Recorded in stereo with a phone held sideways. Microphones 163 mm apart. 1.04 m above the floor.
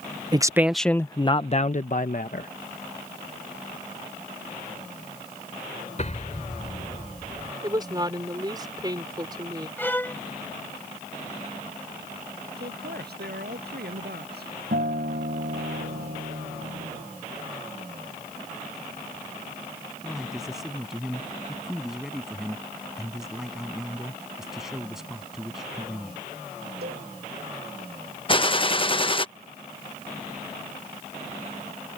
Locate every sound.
0.3 s a man speaking: 25° right (ahead or behind); by 2.5 s 60° left (ahead or behind)
6.0 s an explosion: 45° left (ahead or behind)
7.6 s a woman speaking: 25° right (ahead or behind)
9.8 s a violin: 10° left (ahead or behind)
12.6 s a man speaking: 80° right
14.7 s a guitar: 80° right
20.0 s a man speaking: 5° right (ahead or behind)
26.8 s a cowbell: 85° right
28.3 s a gunshot: 30° left (ahead or behind)